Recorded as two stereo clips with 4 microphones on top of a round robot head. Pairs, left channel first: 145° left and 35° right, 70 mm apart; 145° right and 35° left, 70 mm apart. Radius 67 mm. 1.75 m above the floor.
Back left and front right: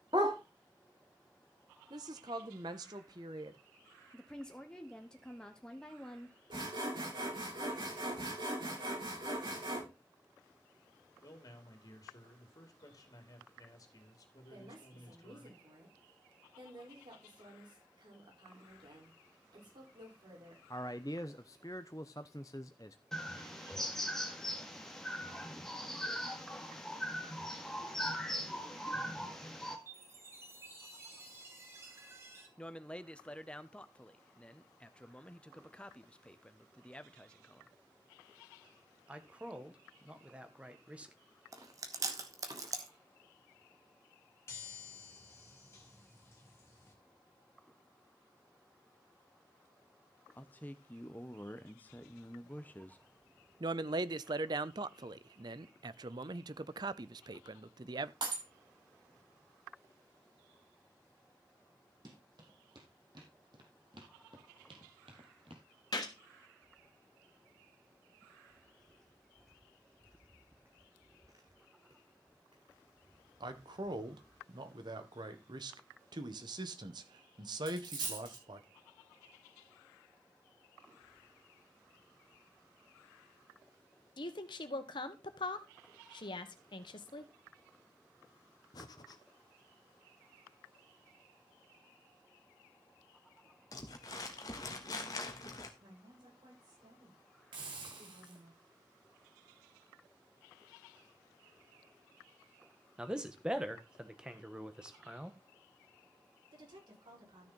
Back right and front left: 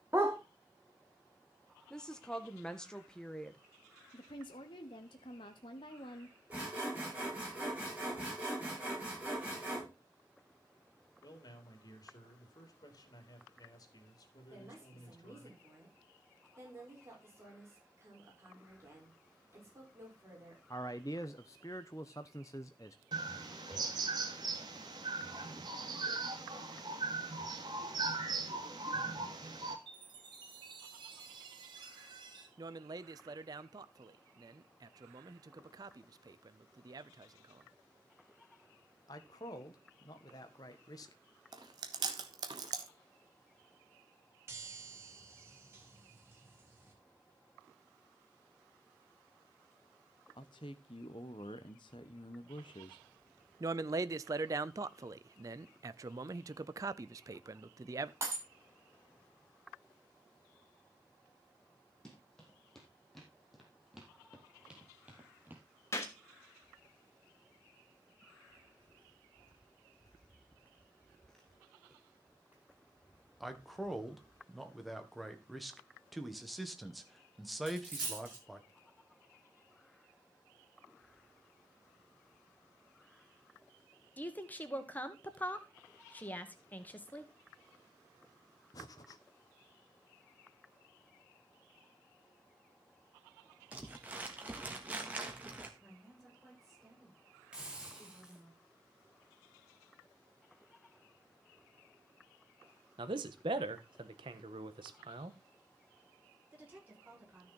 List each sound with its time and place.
0.1 s a dog barking: 20° right, 1.5 m
1.9 s a woman speaking: 65° right, 1.2 m
4.1 s a woman speaking: 135° right, 1.0 m
6.5 s sawing: 40° right, 7 m
11.2 s a man speaking: 175° right, 3 m
14.5 s a woman speaking: 20° right, 5.5 m
20.7 s a man speaking: straight behind, 0.6 m
23.1 s a bird: 60° left, 1.5 m
29.9 s a chime: 20° left, 2.5 m
32.6 s a man speaking: 65° left, 0.8 m
39.1 s a man speaking: 110° right, 1.6 m
41.5 s chewing: 5° left, 1.1 m
44.5 s a chime: 90° left, 3 m
50.4 s a man speaking: 150° right, 0.8 m
53.6 s a man speaking: 10° right, 0.6 m
58.2 s breaking glass: 20° right, 7 m
62.0 s running footsteps: 65° right, 4 m; by 65.6 s 25° right, 2.5 m
65.9 s a gunshot: 170° left, 1.3 m
68.2 s footsteps: 140° right, 2.5 m; by 74.4 s 10° right, 3 m
73.4 s a man speaking: 55° right, 1.7 m
77.7 s a dropped coin: 30° right, 7 m
84.2 s a woman speaking: 145° left, 1.7 m
88.7 s breathing: 175° left, 1.2 m
93.7 s crumpling: 100° left, 1.4 m
95.8 s a woman speaking: 60° right, 8 m
97.5 s a hiss: 45° right, 2.5 m
103.0 s a man speaking: 45° left, 1.2 m
106.5 s a woman speaking: 35° right, 7 m